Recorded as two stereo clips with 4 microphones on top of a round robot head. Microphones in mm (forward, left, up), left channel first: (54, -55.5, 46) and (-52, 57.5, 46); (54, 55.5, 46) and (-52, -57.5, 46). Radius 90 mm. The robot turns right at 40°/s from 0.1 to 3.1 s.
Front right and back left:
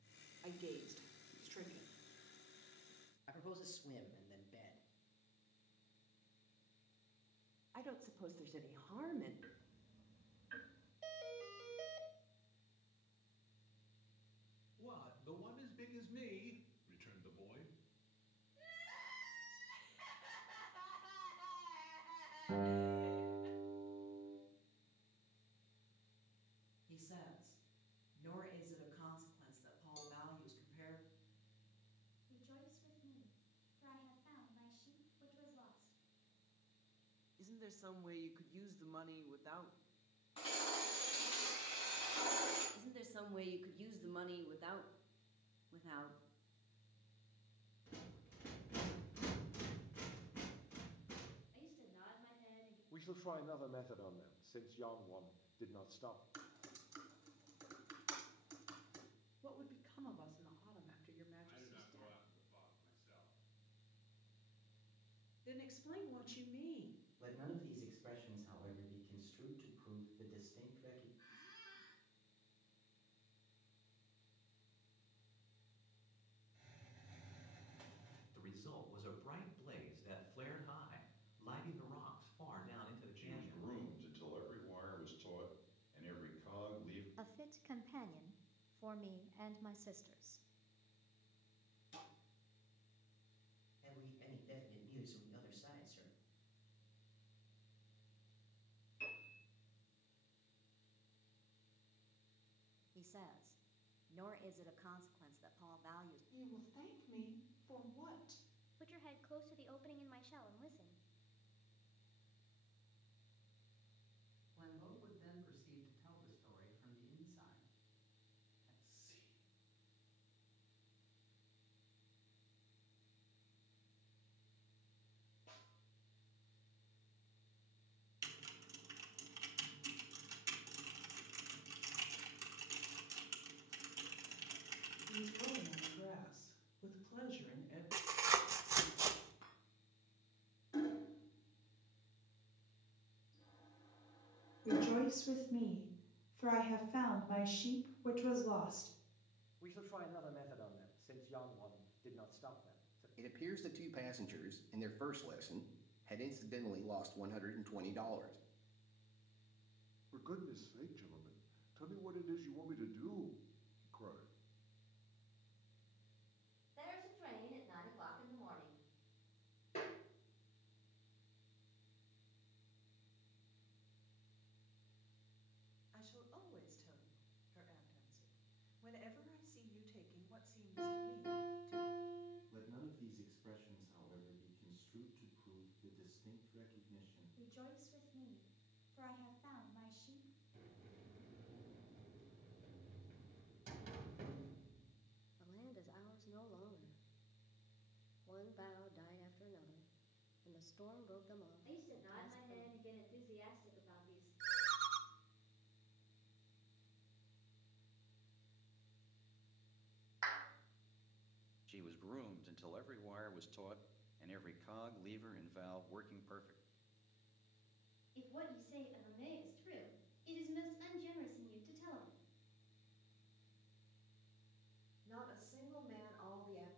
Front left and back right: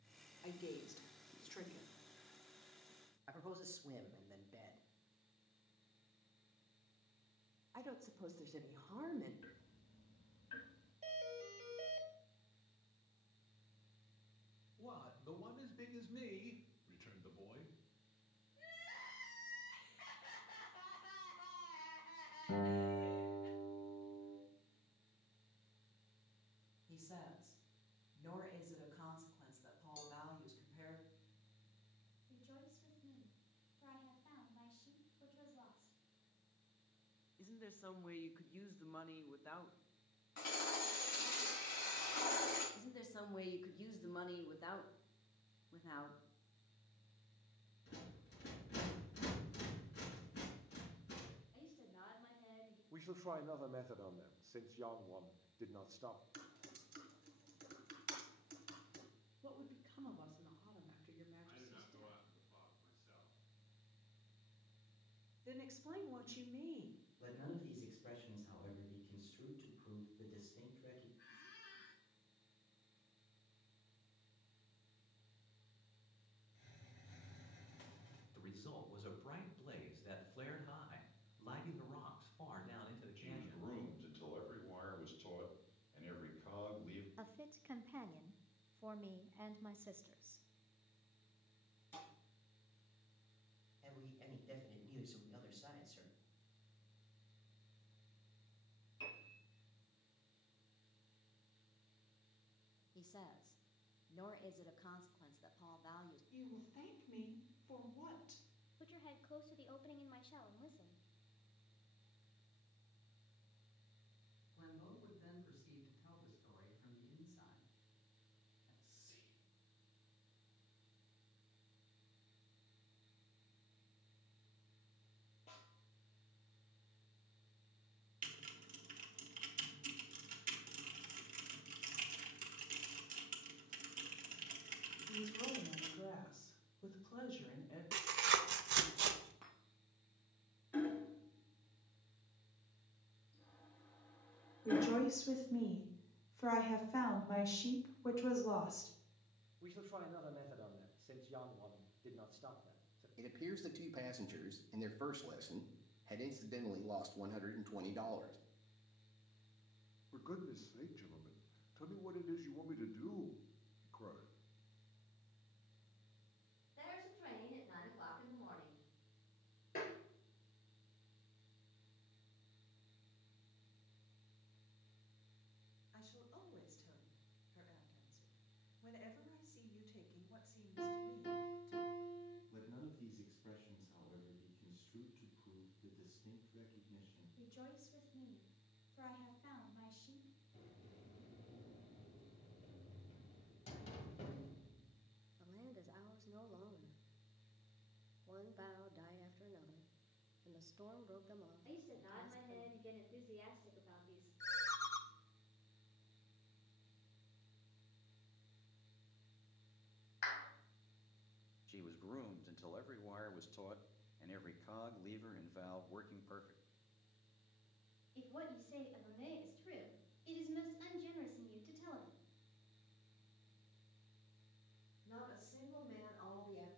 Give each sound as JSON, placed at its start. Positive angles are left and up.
{"t": 0.4, "sound": "a woman speaking", "azimuth_deg": 90, "distance_m": 1.5}
{"t": 3.3, "sound": "a man speaking", "azimuth_deg": -60, "distance_m": 1.0}
{"t": 7.7, "sound": "a woman speaking", "azimuth_deg": -175, "distance_m": 1.0}
{"t": 9.4, "sound": "ticking", "azimuth_deg": 100, "distance_m": 1.4}
{"t": 11.0, "sound": "a doorbell", "azimuth_deg": -145, "distance_m": 2.5}
{"t": 14.8, "sound": "a man speaking", "azimuth_deg": -20, "distance_m": 1.8}
{"t": 18.6, "sound": "crying", "azimuth_deg": 40, "distance_m": 2.5}
{"t": 22.5, "sound": "a guitar", "azimuth_deg": 70, "distance_m": 3.0}
{"t": 26.9, "sound": "a woman speaking", "azimuth_deg": -25, "distance_m": 3.5}
{"t": 30.0, "sound": "a cowbell", "azimuth_deg": 5, "distance_m": 1.3}
{"t": 32.3, "sound": "a woman speaking", "azimuth_deg": -10, "distance_m": 3.5}
{"t": 37.4, "sound": "a woman speaking", "azimuth_deg": 105, "distance_m": 0.7}
{"t": 40.4, "sound": "hammering", "azimuth_deg": 10, "distance_m": 3.0}
{"t": 42.8, "sound": "a woman speaking", "azimuth_deg": 100, "distance_m": 0.9}
{"t": 47.9, "sound": "a rattle", "azimuth_deg": 30, "distance_m": 5.0}
{"t": 51.5, "sound": "a woman speaking", "azimuth_deg": -10, "distance_m": 3.5}
{"t": 52.9, "sound": "a man speaking", "azimuth_deg": -80, "distance_m": 0.7}
{"t": 56.3, "sound": "typing on a keyboard", "azimuth_deg": -155, "distance_m": 1.9}
{"t": 59.4, "sound": "a woman speaking", "azimuth_deg": -145, "distance_m": 1.3}
{"t": 61.4, "sound": "a man speaking", "azimuth_deg": -50, "distance_m": 5.0}
{"t": 65.5, "sound": "a woman speaking", "azimuth_deg": -60, "distance_m": 1.4}
{"t": 67.2, "sound": "a man speaking", "azimuth_deg": 60, "distance_m": 3.5}
{"t": 71.2, "sound": "a squeak", "azimuth_deg": 20, "distance_m": 1.4}
{"t": 76.5, "sound": "a hiss", "azimuth_deg": 50, "distance_m": 4.0}
{"t": 78.3, "sound": "a man speaking", "azimuth_deg": -5, "distance_m": 2.5}
{"t": 83.2, "sound": "a man speaking", "azimuth_deg": -5, "distance_m": 3.0}
{"t": 87.2, "sound": "a woman speaking", "azimuth_deg": 175, "distance_m": 0.7}
{"t": 91.9, "sound": "a thud", "azimuth_deg": -30, "distance_m": 3.5}
{"t": 93.8, "sound": "a man speaking", "azimuth_deg": -45, "distance_m": 3.0}
{"t": 99.0, "sound": "a piano", "azimuth_deg": -15, "distance_m": 3.0}
{"t": 103.0, "sound": "a woman speaking", "azimuth_deg": 80, "distance_m": 0.8}
{"t": 106.3, "sound": "a woman speaking", "azimuth_deg": 15, "distance_m": 1.7}
{"t": 108.8, "sound": "a woman speaking", "azimuth_deg": 35, "distance_m": 0.9}
{"t": 114.6, "sound": "a man speaking", "azimuth_deg": 55, "distance_m": 4.0}
{"t": 118.8, "sound": "whispering", "azimuth_deg": -20, "distance_m": 3.5}
{"t": 125.5, "sound": "a snare drum", "azimuth_deg": -5, "distance_m": 2.5}
{"t": 128.2, "sound": "typing on a keyboard", "azimuth_deg": -160, "distance_m": 1.2}
{"t": 135.1, "sound": "a woman speaking", "azimuth_deg": -15, "distance_m": 3.0}
{"t": 137.9, "sound": "tearing paper", "azimuth_deg": -155, "distance_m": 0.6}
{"t": 139.4, "sound": "a chime", "azimuth_deg": -45, "distance_m": 2.5}
{"t": 140.7, "sound": "hammering", "azimuth_deg": -20, "distance_m": 0.8}
{"t": 144.7, "sound": "a woman speaking", "azimuth_deg": -20, "distance_m": 2.0}
{"t": 149.6, "sound": "a man speaking", "azimuth_deg": -110, "distance_m": 1.1}
{"t": 153.2, "sound": "a man speaking", "azimuth_deg": -170, "distance_m": 0.9}
{"t": 160.1, "sound": "a man speaking", "azimuth_deg": 95, "distance_m": 1.0}
{"t": 166.8, "sound": "a woman speaking", "azimuth_deg": 40, "distance_m": 3.0}
{"t": 169.8, "sound": "tapping", "azimuth_deg": 5, "distance_m": 3.5}
{"t": 175.9, "sound": "a woman speaking", "azimuth_deg": 40, "distance_m": 2.0}
{"t": 180.8, "sound": "a piano", "azimuth_deg": 30, "distance_m": 3.5}
{"t": 182.5, "sound": "a man speaking", "azimuth_deg": 80, "distance_m": 2.0}
{"t": 187.4, "sound": "a woman speaking", "azimuth_deg": 25, "distance_m": 3.0}
{"t": 190.5, "sound": "a sliding door", "azimuth_deg": 95, "distance_m": 1.6}
{"t": 195.4, "sound": "a woman speaking", "azimuth_deg": -90, "distance_m": 0.8}
{"t": 201.6, "sound": "a woman speaking", "azimuth_deg": -35, "distance_m": 5.5}
{"t": 204.4, "sound": "a ringtone", "azimuth_deg": 120, "distance_m": 0.5}
{"t": 210.2, "sound": "a clap", "azimuth_deg": 65, "distance_m": 2.5}
{"t": 211.7, "sound": "a man speaking", "azimuth_deg": 50, "distance_m": 0.7}
{"t": 218.2, "sound": "a woman speaking", "azimuth_deg": -5, "distance_m": 3.5}
{"t": 225.1, "sound": "a woman speaking", "azimuth_deg": 40, "distance_m": 2.5}